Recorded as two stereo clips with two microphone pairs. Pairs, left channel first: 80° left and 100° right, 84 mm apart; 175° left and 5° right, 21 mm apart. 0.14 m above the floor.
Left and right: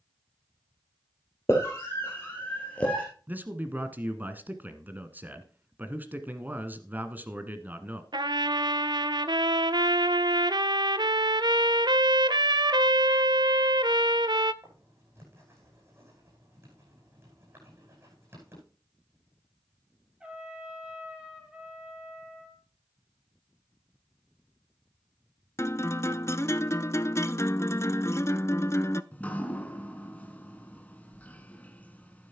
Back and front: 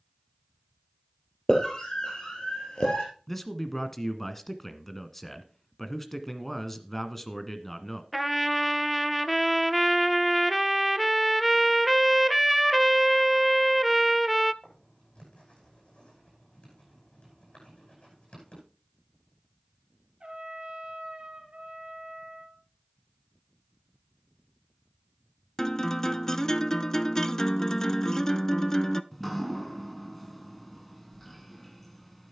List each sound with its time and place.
1.5 s a scream: 130° left, 4 m; by 3.0 s 160° left, 3 m
3.3 s a man speaking: 115° right, 1.3 m
8.1 s a trumpet: 90° right, 0.5 m
14.6 s writing: 160° right, 10 m
20.2 s a trumpet: 25° right, 3 m
25.6 s a guitar: 120° left, 0.5 m
29.1 s dripping: 105° left, 1.6 m